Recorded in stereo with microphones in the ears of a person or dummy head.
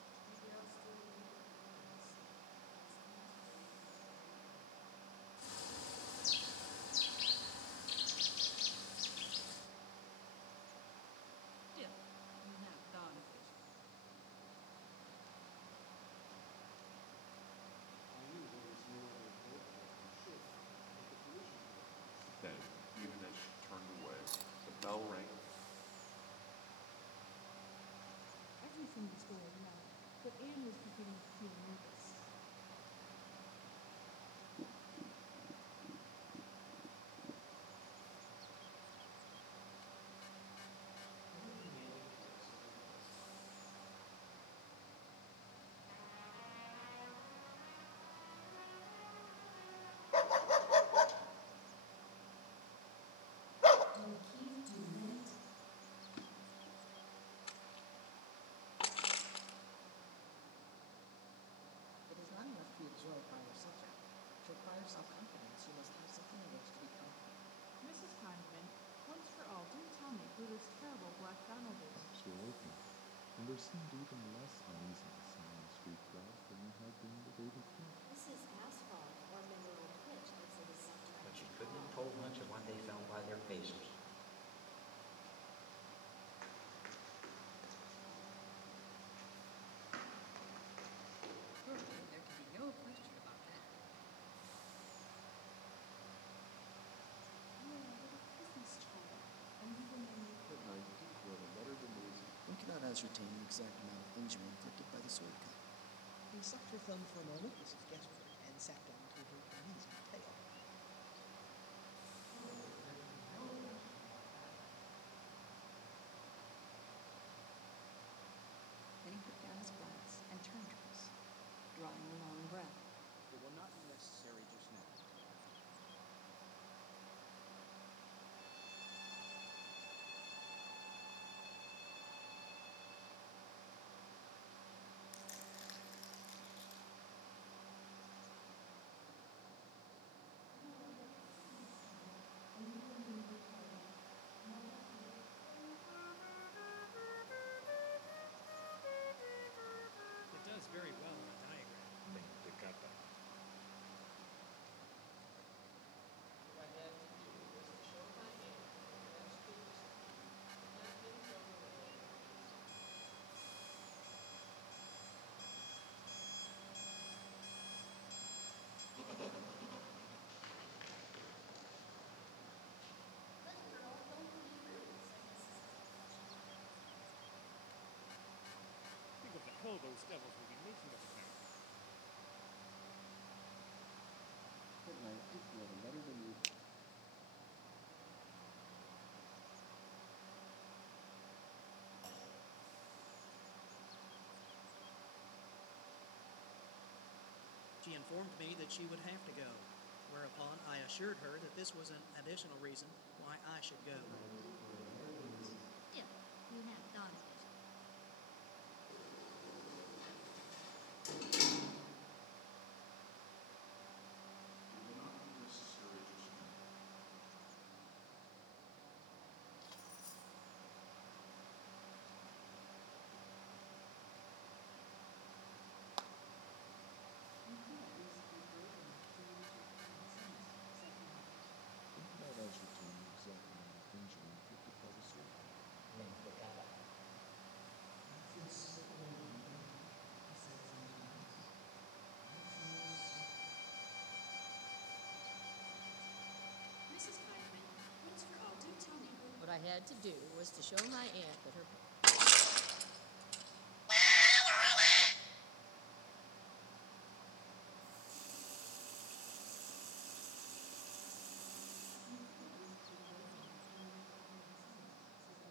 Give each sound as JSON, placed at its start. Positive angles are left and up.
{"t": 0.1, "sound": "a woman speaking", "side_deg": 65, "distance_m": 5.0}
{"t": 5.4, "sound": "a bird", "side_deg": 75, "distance_m": 2.0}
{"t": 11.8, "sound": "a woman speaking", "side_deg": -80, "distance_m": 1.6}
{"t": 18.1, "sound": "a man speaking", "side_deg": 40, "distance_m": 2.5}
{"t": 22.4, "sound": "a man speaking", "side_deg": 10, "distance_m": 2.0}
{"t": 24.3, "sound": "chewing", "side_deg": -65, "distance_m": 2.5}
{"t": 28.6, "sound": "a woman speaking", "side_deg": 45, "distance_m": 1.2}
{"t": 34.6, "sound": "tapping", "side_deg": -15, "distance_m": 0.6}
{"t": 41.3, "sound": "a man speaking", "side_deg": 30, "distance_m": 8.0}
{"t": 45.9, "sound": "a trumpet", "side_deg": 80, "distance_m": 9.5}
{"t": 50.1, "sound": "a dog barking", "side_deg": 40, "distance_m": 0.9}
{"t": 53.9, "sound": "a woman speaking", "side_deg": 65, "distance_m": 8.0}
{"t": 56.1, "sound": "a drawer", "side_deg": 65, "distance_m": 1.7}
{"t": 57.5, "sound": "crushing", "side_deg": 30, "distance_m": 1.4}
{"t": 62.1, "sound": "a man speaking", "side_deg": -75, "distance_m": 2.0}
{"t": 67.8, "sound": "a woman speaking", "side_deg": -5, "distance_m": 1.4}
{"t": 72.0, "sound": "a man speaking", "side_deg": -5, "distance_m": 1.1}
{"t": 78.1, "sound": "a woman speaking", "side_deg": -30, "distance_m": 4.0}
{"t": 81.2, "sound": "a man speaking", "side_deg": 5, "distance_m": 4.0}
{"t": 86.4, "sound": "running footsteps", "side_deg": -55, "distance_m": 2.5}
{"t": 91.7, "sound": "a man speaking", "side_deg": -60, "distance_m": 2.0}
{"t": 97.6, "sound": "a woman speaking", "side_deg": 40, "distance_m": 2.5}
{"t": 100.5, "sound": "a man speaking", "side_deg": -10, "distance_m": 1.6}
{"t": 102.5, "sound": "a man speaking", "side_deg": -65, "distance_m": 1.3}
{"t": 106.3, "sound": "a man speaking", "side_deg": 45, "distance_m": 1.5}
{"t": 112.3, "sound": "a man speaking", "side_deg": 25, "distance_m": 7.5}
{"t": 119.0, "sound": "a woman speaking", "side_deg": 5, "distance_m": 1.4}
{"t": 123.3, "sound": "a man speaking", "side_deg": -25, "distance_m": 1.1}
{"t": 128.4, "sound": "a violin", "side_deg": 90, "distance_m": 9.0}
{"t": 135.1, "sound": "a crack", "side_deg": 85, "distance_m": 9.0}
{"t": 140.5, "sound": "a woman speaking", "side_deg": 25, "distance_m": 6.5}
{"t": 145.5, "sound": "a flute", "side_deg": 65, "distance_m": 0.9}
{"t": 150.3, "sound": "a man speaking", "side_deg": 50, "distance_m": 0.8}
{"t": 152.0, "sound": "a man speaking", "side_deg": -50, "distance_m": 1.1}
{"t": 156.5, "sound": "a woman speaking", "side_deg": -5, "distance_m": 5.0}
{"t": 162.7, "sound": "an alarm clock", "side_deg": 20, "distance_m": 7.5}
{"t": 169.0, "sound": "writing", "side_deg": 5, "distance_m": 7.5}
{"t": 170.3, "sound": "running footsteps", "side_deg": 80, "distance_m": 8.0}
{"t": 173.4, "sound": "a woman speaking", "side_deg": 10, "distance_m": 6.0}
{"t": 179.2, "sound": "a man speaking", "side_deg": 35, "distance_m": 0.6}
{"t": 184.9, "sound": "a man speaking", "side_deg": -5, "distance_m": 1.9}
{"t": 186.4, "sound": "a finger snap", "side_deg": -45, "distance_m": 0.6}
{"t": 192.0, "sound": "a clunk", "side_deg": -20, "distance_m": 8.0}
{"t": 197.8, "sound": "a man speaking", "side_deg": 75, "distance_m": 0.9}
{"t": 203.9, "sound": "a man speaking", "side_deg": 80, "distance_m": 6.5}
{"t": 205.9, "sound": "a woman speaking", "side_deg": 70, "distance_m": 1.3}
{"t": 208.9, "sound": "a sliding door", "side_deg": 60, "distance_m": 2.0}
{"t": 214.7, "sound": "a man speaking", "side_deg": 85, "distance_m": 10.0}
{"t": 219.6, "sound": "keys jangling", "side_deg": 25, "distance_m": 2.5}
{"t": 226.0, "sound": "a clap", "side_deg": -30, "distance_m": 0.7}
{"t": 227.4, "sound": "a woman speaking", "side_deg": -65, "distance_m": 2.0}
{"t": 232.0, "sound": "a man speaking", "side_deg": 35, "distance_m": 0.9}
{"t": 235.9, "sound": "a man speaking", "side_deg": -15, "distance_m": 4.0}
{"t": 238.1, "sound": "a woman speaking", "side_deg": -50, "distance_m": 8.0}
{"t": 242.2, "sound": "a violin", "side_deg": 20, "distance_m": 2.0}
{"t": 246.9, "sound": "a woman speaking", "side_deg": 55, "distance_m": 4.0}
{"t": 249.4, "sound": "a woman speaking", "side_deg": -75, "distance_m": 0.7}
{"t": 250.8, "sound": "crushing", "side_deg": -80, "distance_m": 4.0}
{"t": 253.9, "sound": "a shout", "side_deg": 0, "distance_m": 0.9}
{"t": 257.8, "sound": "a running tap", "side_deg": -45, "distance_m": 5.5}
{"t": 262.1, "sound": "a woman speaking", "side_deg": -35, "distance_m": 9.5}